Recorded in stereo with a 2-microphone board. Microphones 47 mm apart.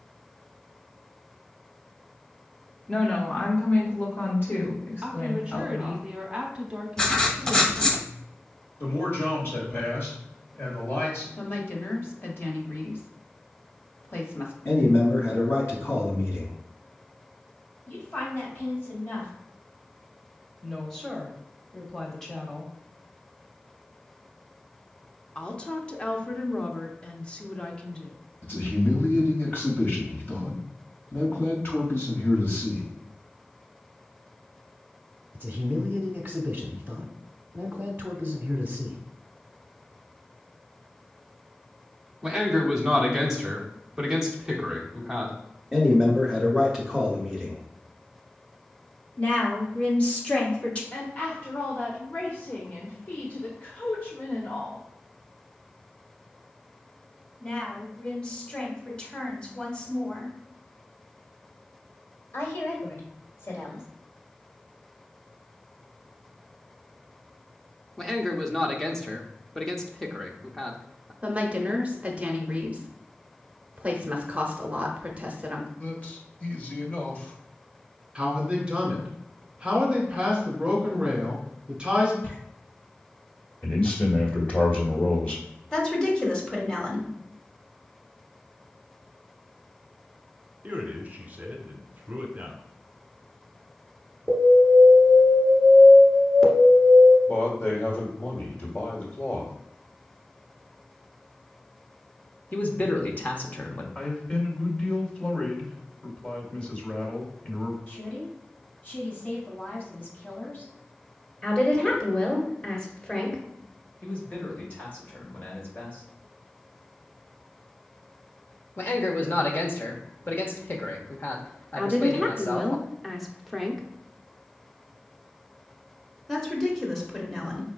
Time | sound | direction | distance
2.9 | a woman speaking | 20° left (ahead or behind) | 0.9 m
5.0 | a woman speaking | 25° right (ahead or behind) | 1.0 m
7.0 | writing | 15° left (ahead or behind) | 0.9 m
8.8 | a man speaking | 55° left (ahead or behind) | 1.4 m
11.4 | a woman speaking | 55° left (ahead or behind) | 1.6 m
14.7 | a man speaking | 65° left (ahead or behind) | 2.5 m
17.9 | a woman speaking | 45° left (ahead or behind) | 2.5 m
20.6 | a woman speaking | 10° left (ahead or behind) | 1.2 m
25.4 | a woman speaking | 20° left (ahead or behind) | 0.8 m
28.4 | a man speaking | 40° left (ahead or behind) | 2.5 m
35.3 | a man speaking | 35° right (ahead or behind) | 0.8 m
42.2 | a man speaking | 10° right (ahead or behind) | 1.1 m
45.7 | a man speaking | 5° right (ahead or behind) | 0.9 m
49.2 | a woman speaking | 25° left (ahead or behind) | 1.3 m
50.9 | a woman speaking | 40° left (ahead or behind) | 1.1 m
57.4 | a woman speaking | 25° left (ahead or behind) | 1.4 m
62.3 | a woman speaking | 60° left (ahead or behind) | 1.7 m
68.0 | a man speaking | 5° left (ahead or behind) | 0.7 m
71.2 | a woman speaking | 30° right (ahead or behind) | 0.9 m
75.8 | a man speaking | 35° left (ahead or behind) | 1.6 m
78.2 | a man speaking | 20° right (ahead or behind) | 1.4 m
82.2 | footsteps | 40° left (ahead or behind) | 2 m
83.6 | a man speaking | 35° left (ahead or behind) | 1.4 m
85.7 | a woman speaking | 15° left (ahead or behind) | 1.4 m
90.6 | a man speaking | 35° right (ahead or behind) | 0.9 m
94.3 | an alarm | 5° left (ahead or behind) | 1.7 m
97.3 | a man speaking | 40° left (ahead or behind) | 1.4 m
102.5 | a man speaking | 35° left (ahead or behind) | 0.9 m
104.0 | a man speaking | 35° left (ahead or behind) | 1.8 m
107.9 | a woman speaking | 40° left (ahead or behind) | 2.5 m
111.4 | a woman speaking | 20° left (ahead or behind) | 1.6 m
114.0 | a man speaking | 35° left (ahead or behind) | 2 m
118.8 | a man speaking | 45° left (ahead or behind) | 1.1 m
121.8 | a woman speaking | centre (ahead or behind) | 0.8 m
126.3 | a woman speaking | 5° left (ahead or behind) | 1.1 m